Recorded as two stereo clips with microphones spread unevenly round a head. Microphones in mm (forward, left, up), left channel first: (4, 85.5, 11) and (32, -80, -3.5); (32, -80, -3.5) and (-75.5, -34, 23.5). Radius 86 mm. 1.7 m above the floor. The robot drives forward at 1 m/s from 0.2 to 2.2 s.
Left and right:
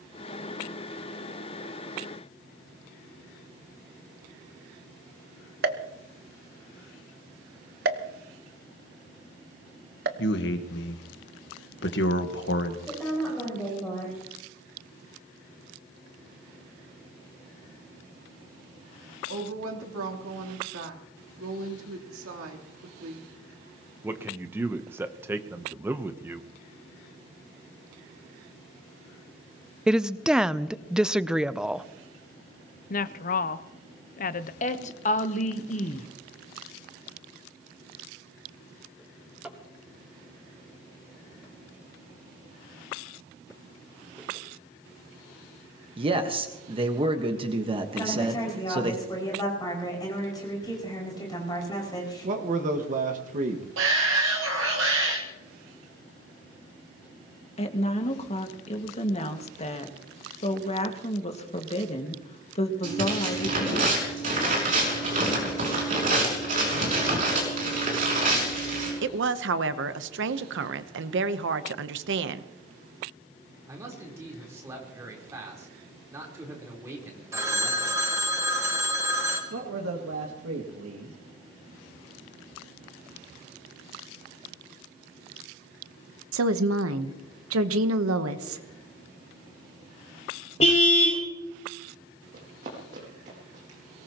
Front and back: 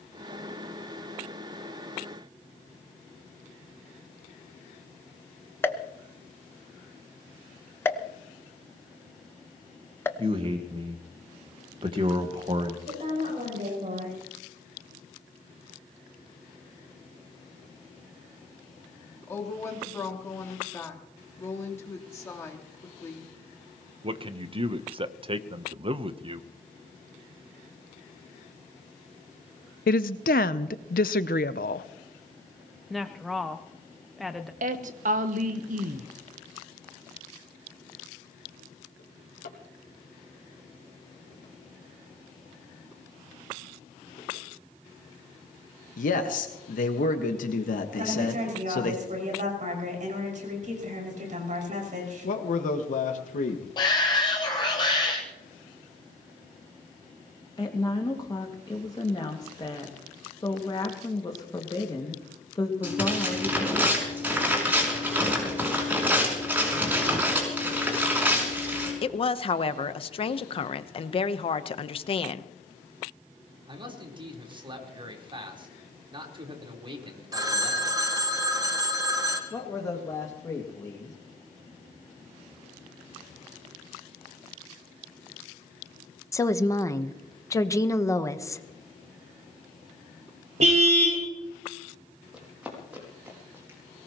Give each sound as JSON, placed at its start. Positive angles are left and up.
{"t": 5.6, "sound": "a pop", "azimuth_deg": -100, "distance_m": 1.1}
{"t": 10.2, "sound": "a man speaking", "azimuth_deg": 105, "distance_m": 1.4}
{"t": 12.9, "sound": "a woman speaking", "azimuth_deg": -175, "distance_m": 7.5}
{"t": 19.3, "sound": "a woman speaking", "azimuth_deg": -90, "distance_m": 3.5}
{"t": 24.0, "sound": "a man speaking", "azimuth_deg": -160, "distance_m": 0.9}
{"t": 29.9, "sound": "a woman speaking", "azimuth_deg": 5, "distance_m": 0.5}
{"t": 32.9, "sound": "a woman speaking", "azimuth_deg": 75, "distance_m": 0.6}
{"t": 34.6, "sound": "a woman speaking", "azimuth_deg": 150, "distance_m": 0.9}
{"t": 39.0, "sound": "a drawer", "azimuth_deg": 5, "distance_m": 4.0}
{"t": 46.0, "sound": "a man speaking", "azimuth_deg": -20, "distance_m": 1.4}
{"t": 48.0, "sound": "a woman speaking", "azimuth_deg": 170, "distance_m": 6.0}
{"t": 52.2, "sound": "a man speaking", "azimuth_deg": -35, "distance_m": 1.6}
{"t": 53.8, "sound": "a shout", "azimuth_deg": -80, "distance_m": 1.2}
{"t": 57.6, "sound": "a woman speaking", "azimuth_deg": 50, "distance_m": 1.8}
{"t": 62.8, "sound": "tearing paper", "azimuth_deg": -130, "distance_m": 6.0}
{"t": 69.0, "sound": "a woman speaking", "azimuth_deg": -65, "distance_m": 1.0}
{"t": 73.7, "sound": "a man speaking", "azimuth_deg": -155, "distance_m": 4.0}
{"t": 77.3, "sound": "a phone ringing", "azimuth_deg": -155, "distance_m": 1.8}
{"t": 79.5, "sound": "a man speaking", "azimuth_deg": -90, "distance_m": 2.0}
{"t": 86.3, "sound": "a woman speaking", "azimuth_deg": -90, "distance_m": 1.1}
{"t": 90.6, "sound": "a car horn", "azimuth_deg": 155, "distance_m": 3.5}
{"t": 92.3, "sound": "running footsteps", "azimuth_deg": -125, "distance_m": 4.5}